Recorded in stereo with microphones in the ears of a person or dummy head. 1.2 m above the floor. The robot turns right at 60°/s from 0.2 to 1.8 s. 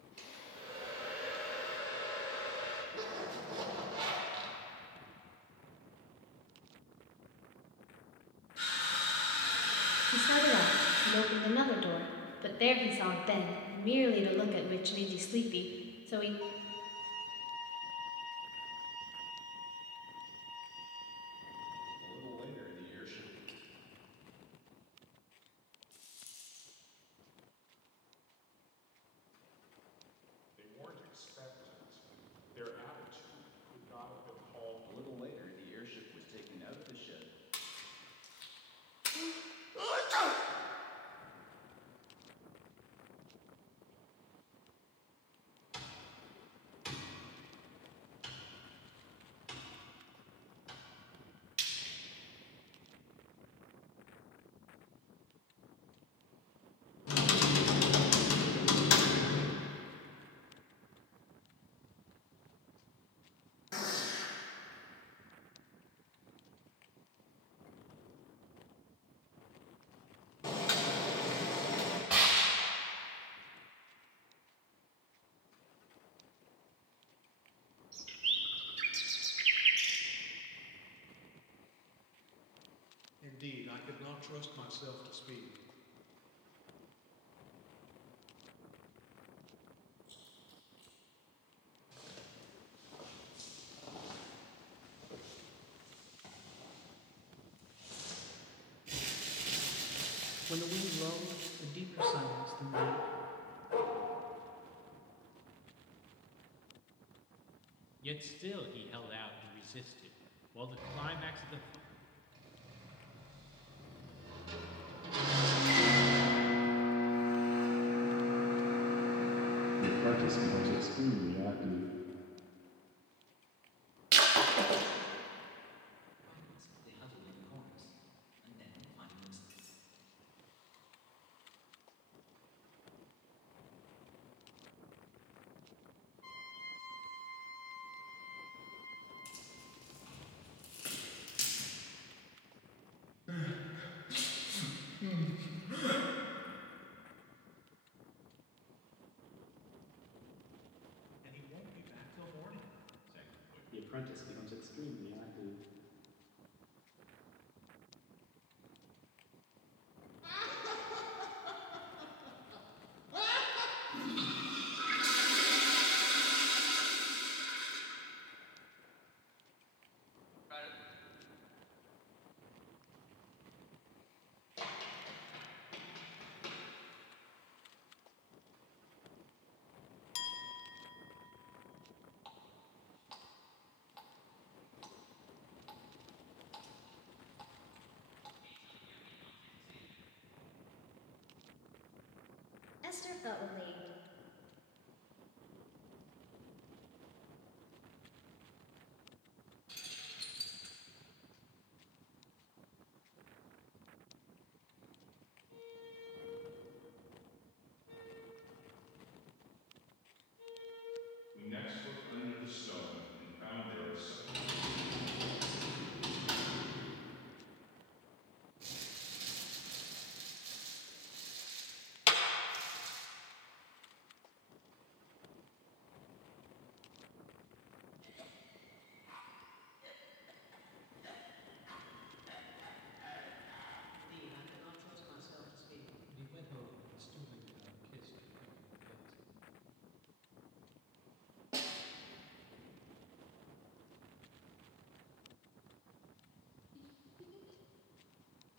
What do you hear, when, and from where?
0.2 s a hair dryer: 75° right, 1.1 m; by 2.8 s 25° left, 1.1 m
2.9 s a zipper: 25° right (ahead or behind), 1.2 m
8.6 s crushing: 55° left (ahead or behind), 2.5 m
10.1 s a woman speaking: 45° left (ahead or behind), 0.7 m
16.4 s a violin: 60° left (ahead or behind), 2.5 m
22.0 s a man speaking: 10° left (ahead or behind), 2.5 m
23.5 s a finger snap: 25° right (ahead or behind), 0.8 m
25.9 s a rattle: 60° left (ahead or behind), 1.8 m
30.6 s a man speaking: 5° left (ahead or behind), 1.3 m
34.9 s a man speaking: 10° left (ahead or behind), 0.8 m
37.5 s a splash: 50° left (ahead or behind), 1.0 m
39.1 s a sneeze: centre (ahead or behind), 0.8 m
45.7 s an alarm clock: 5° left (ahead or behind), 2.5 m
51.6 s frying: 40° right (ahead or behind), 0.7 m
57.1 s typing on a keyboard: 85° left, 0.8 m
63.7 s a gunshot: 25° left (ahead or behind), 1.0 m
70.4 s boiling: 20° left (ahead or behind), 0.7 m
72.1 s a gunshot: 10° right (ahead or behind), 1.4 m
77.9 s a bird: 35° right (ahead or behind), 0.5 m
83.2 s a man speaking: 45° left (ahead or behind), 1.1 m
90.0 s a crack: 15° left (ahead or behind), 2 m
91.9 s footsteps: 5° right (ahead or behind), 1.9 m; by 98.3 s 55° left (ahead or behind), 4 m
98.9 s crumpling: 40° right (ahead or behind), 0.6 m
100.5 s a man speaking: 5° right (ahead or behind), 0.6 m
102.0 s a dog barking: 50° left (ahead or behind), 1.3 m
108.0 s a man speaking: 10° left (ahead or behind), 0.6 m
110.8 s a sliding door: 30° right (ahead or behind), 1.3 m
115.7 s a microwave: 65° left (ahead or behind), 2 m
119.8 s a man speaking: 45° right (ahead or behind), 1.2 m
124.1 s breaking glass: 40° right (ahead or behind), 0.8 m
126.3 s a man speaking: 45° left (ahead or behind), 2.5 m
129.5 s cutlery clinking: 50° left (ahead or behind), 3 m
136.2 s a trumpet: 65° left (ahead or behind), 2.5 m
139.2 s tearing paper: 65° left (ahead or behind), 2.5 m
143.3 s crying: 45° left (ahead or behind), 1.7 m
151.2 s a man speaking: 50° left (ahead or behind), 1.1 m
153.7 s a man speaking: 45° left (ahead or behind), 1.8 m
160.2 s laughter: 20° left (ahead or behind), 1.7 m
163.9 s a toilet flushing: 5° left (ahead or behind), 2 m
170.5 s a man speaking: 10° left (ahead or behind), 1.2 m
174.6 s running footsteps: 40° left (ahead or behind), 3 m; by 176.6 s 70° left (ahead or behind), 3 m
180.2 s a clink: 75° left (ahead or behind), 0.6 m
182.2 s a running tap: 5° left (ahead or behind), 0.9 m
188.4 s whispering: 70° left (ahead or behind), 2.5 m
192.8 s a woman speaking: 20° left (ahead or behind), 0.9 m
199.7 s keys jangling: 10° left (ahead or behind), 2.5 m
205.5 s a squeak: 45° left (ahead or behind), 1.6 m
211.3 s a man speaking: 75° left (ahead or behind), 2.5 m
214.2 s typing on a keyboard: 5° right (ahead or behind), 2.5 m
218.6 s crumpling: 35° right (ahead or behind), 1.3 m
222.1 s a clap: 35° left (ahead or behind), 0.8 m
228.0 s a cough: 20° left (ahead or behind), 2.5 m
233.9 s a man speaking: 70° left (ahead or behind), 1.7 m
236.1 s a man speaking: 25° right (ahead or behind), 2.5 m
241.5 s a snare drum: 20° right (ahead or behind), 0.7 m
246.7 s a giggle: 50° left (ahead or behind), 2 m